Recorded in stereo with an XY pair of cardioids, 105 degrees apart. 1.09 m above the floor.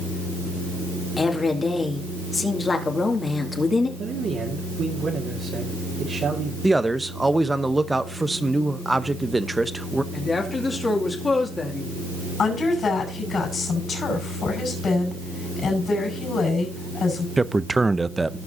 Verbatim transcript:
Every day seems like a romance within it. But in the end, we would have said, it shall be. The others, always on the lookout for some new object of interest, were... And after the store was closed that evening. Under that, he got some turf for his bed, and there he lay as... Ship returned at that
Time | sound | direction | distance
1.2 | a woman speaking | 30° left | 2.5 m
4.0 | a man speaking | 50° right | 2 m
6.6 | a man speaking | 10° right | 0.9 m
10.1 | a woman speaking | 30° left | 2.5 m
12.4 | a woman speaking | 45° left | 5.5 m
17.4 | a man speaking | 15° right | 0.5 m